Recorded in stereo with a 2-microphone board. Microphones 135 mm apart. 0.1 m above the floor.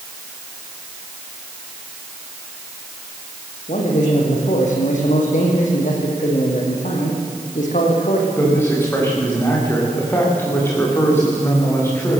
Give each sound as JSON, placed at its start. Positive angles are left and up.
{"t": 3.7, "sound": "a man speaking", "side_deg": 65, "distance_m": 5.5}
{"t": 8.4, "sound": "a man speaking", "side_deg": 20, "distance_m": 9.5}